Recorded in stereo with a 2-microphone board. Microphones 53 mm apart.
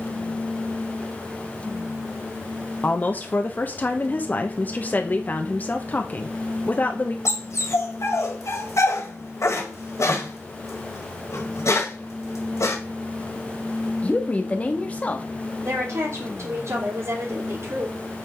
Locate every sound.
2.8 s a woman speaking: 35° left (ahead or behind), 0.8 m
7.2 s a dog barking: 70° left (ahead or behind), 1.6 m
14.0 s a woman speaking: 25° left (ahead or behind), 1.2 m
15.6 s a woman speaking: 60° right (ahead or behind), 3 m